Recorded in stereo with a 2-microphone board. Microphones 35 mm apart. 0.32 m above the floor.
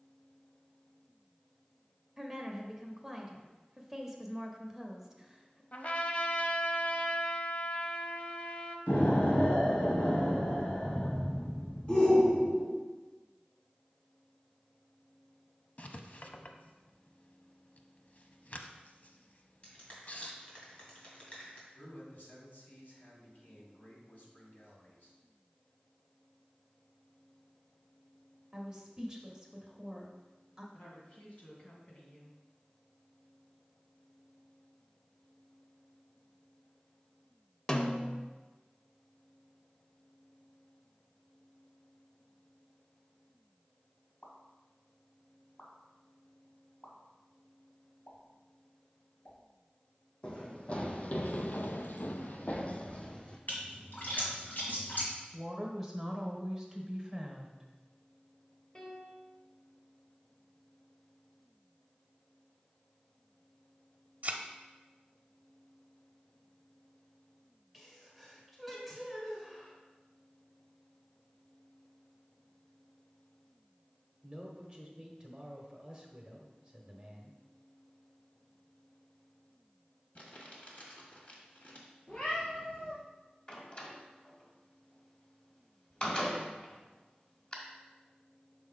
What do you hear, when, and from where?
2.2 s a woman speaking: 10° right (ahead or behind), 0.9 m
5.7 s a trumpet: 50° left (ahead or behind), 0.6 m
8.9 s an explosion: 60° left (ahead or behind), 1.4 m
11.9 s a shout: 40° left (ahead or behind), 1.6 m
15.8 s writing: 50° left (ahead or behind), 0.6 m
19.6 s a finger snap: 35° left (ahead or behind), 2.5 m
21.8 s a man speaking: 60° left (ahead or behind), 1.9 m
28.5 s a woman speaking: 15° right (ahead or behind), 1.1 m
30.7 s a woman speaking: 40° left (ahead or behind), 2.5 m
37.7 s a snare drum: 30° left (ahead or behind), 0.5 m
44.2 s a pop: 50° left (ahead or behind), 1.4 m
50.2 s running footsteps: 30° left (ahead or behind), 1.1 m
53.5 s a splash: 60° left (ahead or behind), 1.9 m
55.3 s a woman speaking: 5° right (ahead or behind), 1.0 m
58.8 s a piano: 30° left (ahead or behind), 1.2 m
64.2 s a thud: 50° right (ahead or behind), 0.6 m
67.7 s a sneeze: centre (ahead or behind), 1.2 m
74.2 s a man speaking: 20° right (ahead or behind), 0.9 m
80.2 s crumpling: 50° left (ahead or behind), 1.4 m
82.1 s a cat meowing: 35° left (ahead or behind), 2.5 m
83.5 s a door slam: 40° left (ahead or behind), 1.6 m